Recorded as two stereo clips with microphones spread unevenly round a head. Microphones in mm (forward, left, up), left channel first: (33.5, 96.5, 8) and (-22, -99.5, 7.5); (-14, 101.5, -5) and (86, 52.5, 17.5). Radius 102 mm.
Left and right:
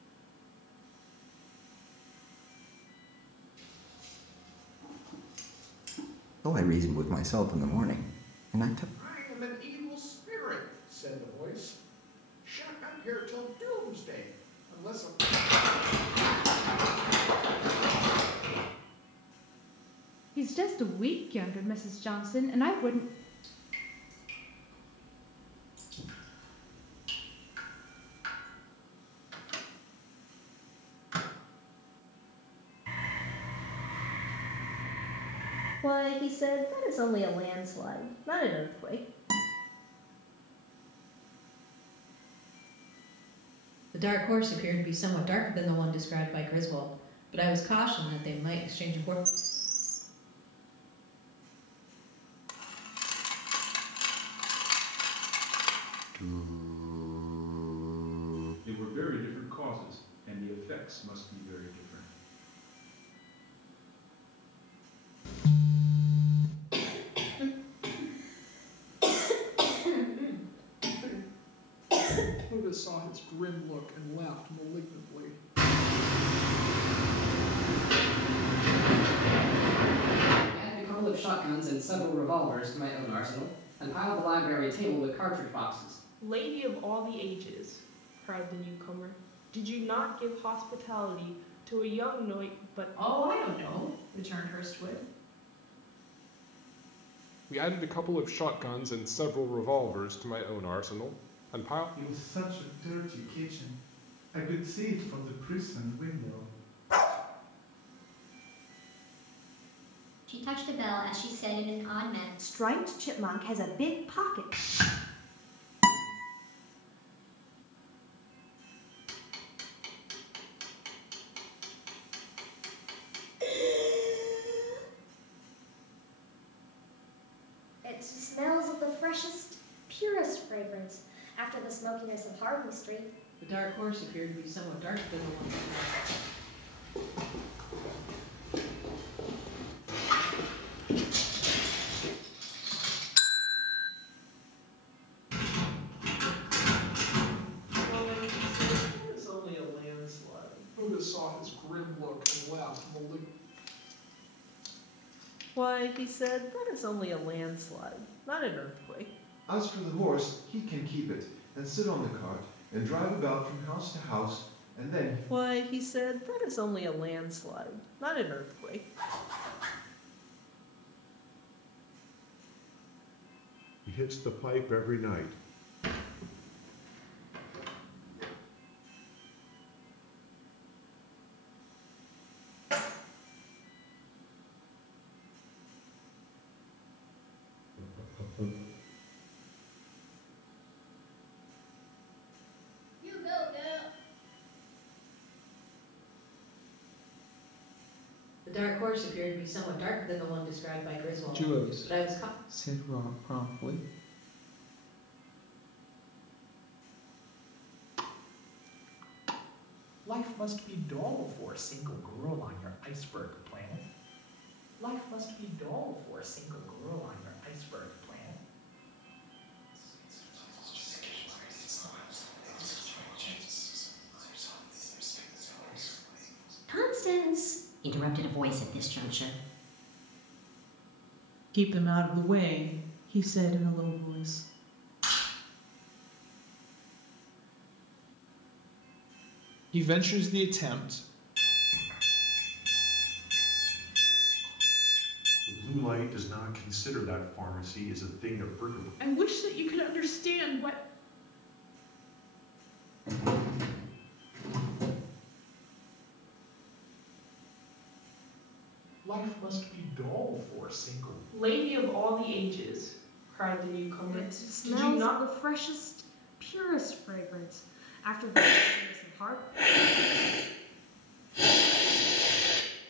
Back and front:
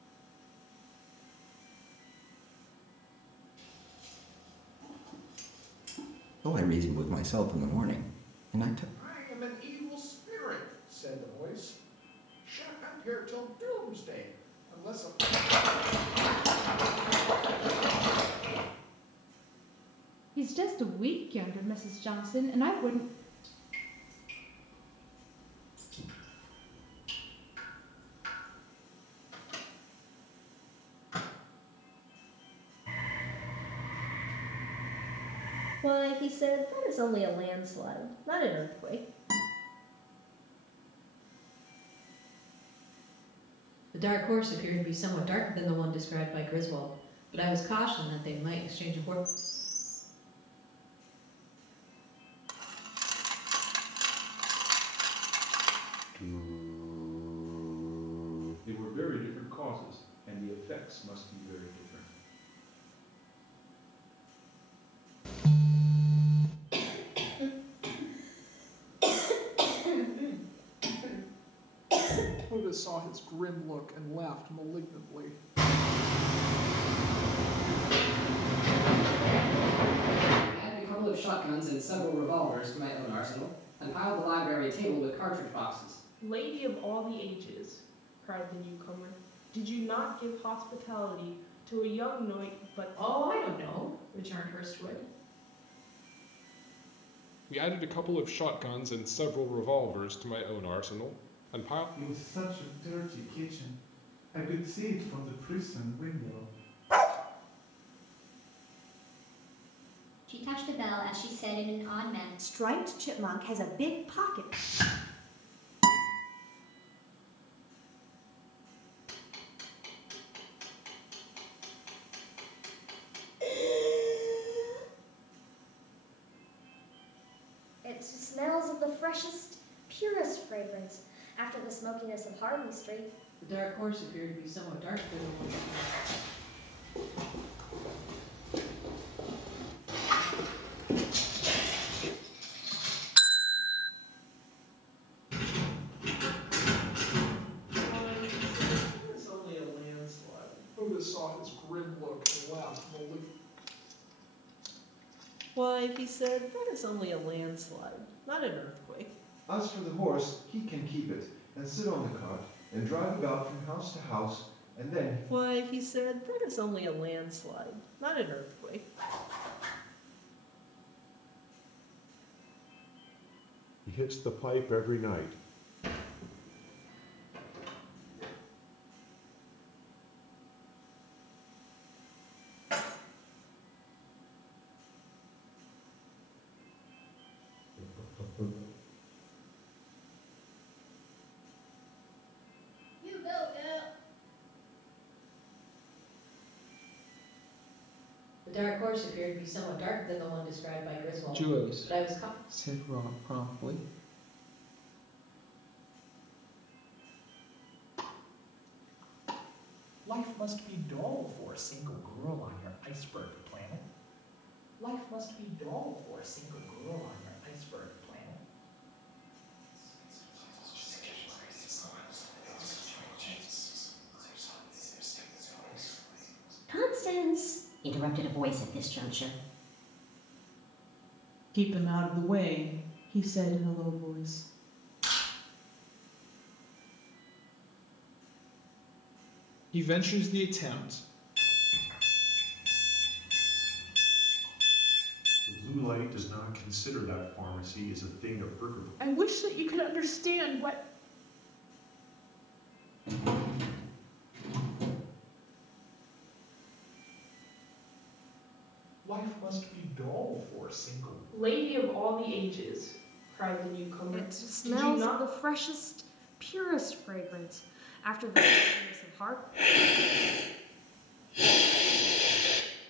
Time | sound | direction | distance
3.6 | scissors | 60° right | 2.5 m
6.4 | a man speaking | 40° right | 0.7 m
8.9 | a man speaking | 45° right | 4 m
15.2 | crumpling | 35° right | 4.5 m
20.4 | a woman speaking | 10° right | 0.6 m
23.1 | dripping | 80° right | 3 m
29.3 | a microwave | 140° right | 1.0 m
32.9 | a bird | 130° right | 3 m
35.8 | a woman speaking | 5° right | 0.8 m
39.3 | a guitar | 80° right | 0.8 m
43.9 | a woman speaking | 55° right | 1.3 m
49.2 | a bird | 85° right | 0.6 m
52.5 | a dropped coin | 10° left | 0.6 m
56.1 | singing | 110° right | 0.5 m
58.6 | a man speaking | 95° right | 1.8 m
65.2 | a phone buzzing | 80° left | 0.5 m
66.7 | a cough | 35° right | 3 m
72.5 | a woman speaking | 40° left | 0.8 m
75.6 | hammering | 130° right | 3 m
80.5 | a man speaking | 25° right | 2 m
86.2 | a woman speaking | 160° right | 1.2 m
93.0 | a woman speaking | 115° right | 2.5 m
97.5 | a man speaking | 150° left | 0.5 m
102.0 | a man speaking | 90° right | 1.9 m
106.9 | a dog barking | 45° left | 1.2 m
110.3 | a woman speaking | 75° right | 2 m
112.4 | a woman speaking | 10° right | 1.5 m
114.5 | a whoosh | 110° right | 2.5 m
115.8 | a guitar | 25° right | 1.3 m
119.1 | ticking | 120° right | 1.8 m
123.4 | breathing | 145° right | 1.8 m
127.8 | a woman speaking | 45° right | 1.9 m
133.4 | a woman speaking | 120° right | 1.8 m
135.0 | footsteps | 45° right | 4.5 m
141.1 | cutlery clinking | 140° right | 2.5 m
143.2 | a bell | 35° left | 0.8 m
145.3 | a rattle | 110° right | 3.5 m
147.8 | a woman speaking | 50° right | 4 m
150.8 | a woman speaking | 110° right | 3.5 m
152.2 | a pop | 35° left | 1.6 m
155.6 | a woman speaking | 5° right | 0.9 m
159.5 | a man speaking | 100° right | 1.5 m
165.3 | a woman speaking | 15° right | 0.7 m
168.9 | a zipper | 85° right | 4 m
173.9 | a man speaking | 110° left | 0.5 m
175.8 | a sliding door | 80° right | 0.9 m
182.7 | keys jangling | 50° right | 1.4 m
187.8 | laughter | 135° right | 1.2 m
193.0 | a child speaking | 115° right | 4 m
198.5 | a woman speaking | 25° right | 2.5 m
201.3 | a woman speaking | 10° left | 1.0 m
208.0 | a pop | 125° right | 0.7 m
210.1 | a man speaking | 15° right | 1.7 m
214.8 | a man speaking | 125° right | 3.5 m
219.8 | whispering | 140° right | 4 m
226.7 | a woman speaking | 80° right | 1.4 m
231.5 | a woman speaking | 105° right | 1.0 m
235.0 | chewing | 35° right | 4.5 m
239.7 | a man speaking | 170° right | 0.7 m
241.4 | an alarm clock | 45° right | 2 m
245.5 | a man speaking | 15° right | 2.5 m
249.0 | a woman speaking | 40° left | 1.0 m
253.1 | a drawer | 30° right | 0.7 m
259.0 | a man speaking | 80° right | 2.5 m
261.3 | a woman speaking | 120° right | 3 m
264.1 | a woman speaking | 65° left | 1.3 m
268.4 | a hiss | 150° left | 0.8 m